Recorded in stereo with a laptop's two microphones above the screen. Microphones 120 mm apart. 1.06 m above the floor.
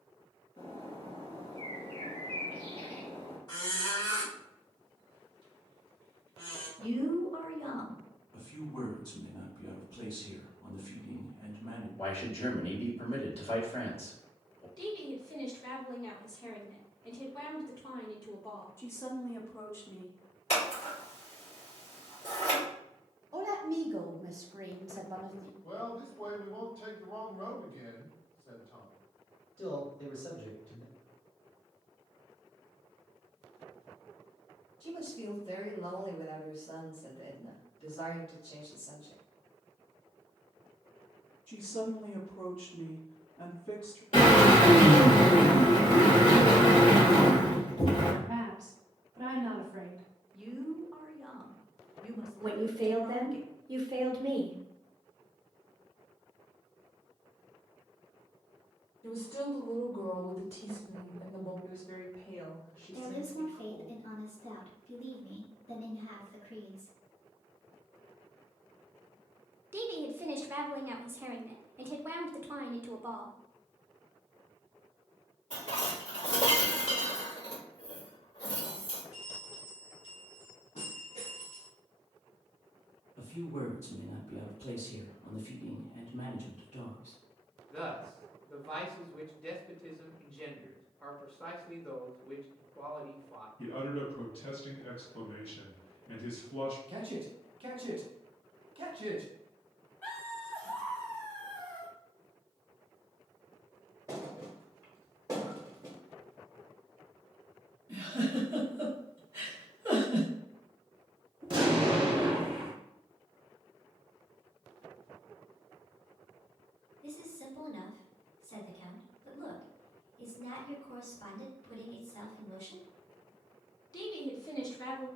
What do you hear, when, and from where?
0.6 s a bird: 45° left (ahead or behind), 1.6 m
3.5 s a squeak: 40° left (ahead or behind), 1.2 m
6.8 s a woman speaking: 75° left (ahead or behind), 1.1 m
8.3 s a man speaking: 35° left (ahead or behind), 1.3 m
12.0 s a man speaking: 55° left (ahead or behind), 1.3 m
14.8 s a woman speaking: 35° left (ahead or behind), 1.0 m
18.8 s a woman speaking: 20° left (ahead or behind), 0.5 m
20.5 s scissors: 70° left (ahead or behind), 1.6 m
23.3 s a woman speaking: 30° right (ahead or behind), 0.7 m
25.6 s a man speaking: 55° left (ahead or behind), 1.8 m
29.6 s a man speaking: 60° left (ahead or behind), 1.7 m
34.8 s a woman speaking: 55° left (ahead or behind), 1.5 m
41.5 s a woman speaking: 60° left (ahead or behind), 1.4 m
44.1 s a drill: 75° left (ahead or behind), 1.6 m
48.2 s a woman speaking: 30° right (ahead or behind), 0.6 m
50.3 s a woman speaking: 5° right (ahead or behind), 0.7 m
52.4 s a woman speaking: 35° right (ahead or behind), 0.7 m
59.0 s a woman speaking: 65° left (ahead or behind), 1.8 m
61.6 s a woman speaking: 40° left (ahead or behind), 0.9 m
62.9 s a woman speaking: 70° left (ahead or behind), 1.2 m
69.7 s a woman speaking: 20° right (ahead or behind), 0.5 m
75.5 s dishes clattering: 80° left, 1.6 m
79.1 s a bell: 65° left (ahead or behind), 1.6 m
83.2 s a man speaking: 80° left, 1.2 m
87.7 s a man speaking: 10° left (ahead or behind), 0.8 m
93.6 s a man speaking: 55° left (ahead or behind), 1.0 m
96.9 s a man speaking: 50° right (ahead or behind), 0.8 m
100.0 s laughter: 15° left (ahead or behind), 1.1 m
104.1 s a thud: 30° right (ahead or behind), 0.8 m
107.9 s a giggle: 25° right (ahead or behind), 1.3 m
111.4 s an explosion: 45° right (ahead or behind), 0.8 m
117.0 s a woman speaking: 60° left (ahead or behind), 2.0 m
123.9 s a woman speaking: 35° left (ahead or behind), 0.6 m